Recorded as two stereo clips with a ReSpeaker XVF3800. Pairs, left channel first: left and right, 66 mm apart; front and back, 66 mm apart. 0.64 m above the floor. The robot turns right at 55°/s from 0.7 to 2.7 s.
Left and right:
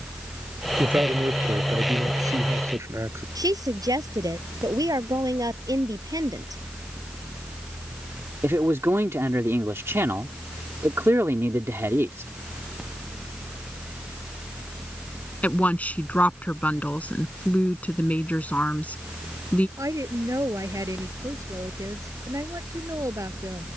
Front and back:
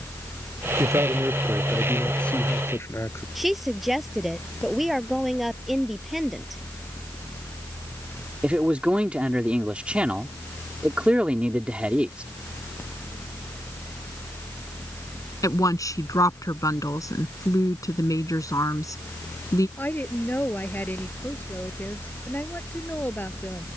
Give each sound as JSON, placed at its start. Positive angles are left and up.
{"t": 0.8, "sound": "a man speaking", "azimuth_deg": -150}
{"t": 3.4, "sound": "a woman speaking", "azimuth_deg": -90}
{"t": 8.4, "sound": "a man speaking", "azimuth_deg": -115}
{"t": 15.4, "sound": "a woman speaking", "azimuth_deg": 25}
{"t": 19.8, "sound": "a woman speaking", "azimuth_deg": -60}